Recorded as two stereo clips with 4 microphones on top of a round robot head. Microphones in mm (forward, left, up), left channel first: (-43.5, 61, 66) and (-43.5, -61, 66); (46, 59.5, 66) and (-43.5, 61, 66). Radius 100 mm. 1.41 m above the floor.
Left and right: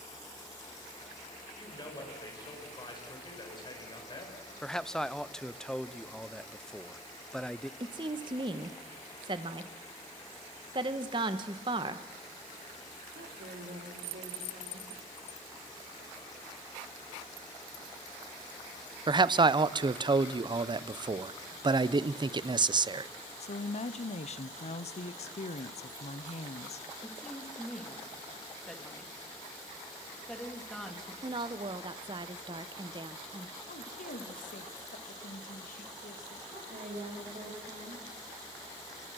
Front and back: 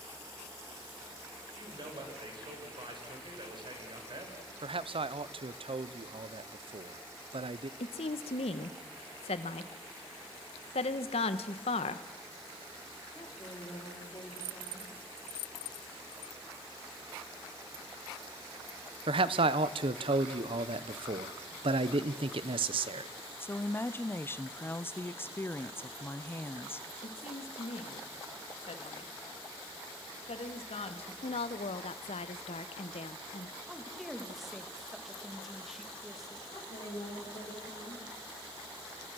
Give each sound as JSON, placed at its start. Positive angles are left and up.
{"t": 1.6, "sound": "a man speaking", "azimuth_deg": 145, "distance_m": 6.0}
{"t": 4.6, "sound": "a man speaking", "azimuth_deg": 175, "distance_m": 0.9}
{"t": 7.8, "sound": "a woman speaking", "azimuth_deg": -30, "distance_m": 1.1}
{"t": 13.2, "sound": "a woman speaking", "azimuth_deg": -65, "distance_m": 4.0}
{"t": 19.1, "sound": "a man speaking", "azimuth_deg": -145, "distance_m": 0.7}
{"t": 23.4, "sound": "a woman speaking", "azimuth_deg": 65, "distance_m": 0.8}
{"t": 27.0, "sound": "a woman speaking", "azimuth_deg": 5, "distance_m": 3.0}
{"t": 31.2, "sound": "a woman speaking", "azimuth_deg": -30, "distance_m": 0.8}
{"t": 33.7, "sound": "a woman speaking", "azimuth_deg": 90, "distance_m": 2.5}
{"t": 36.5, "sound": "a woman speaking", "azimuth_deg": -50, "distance_m": 7.0}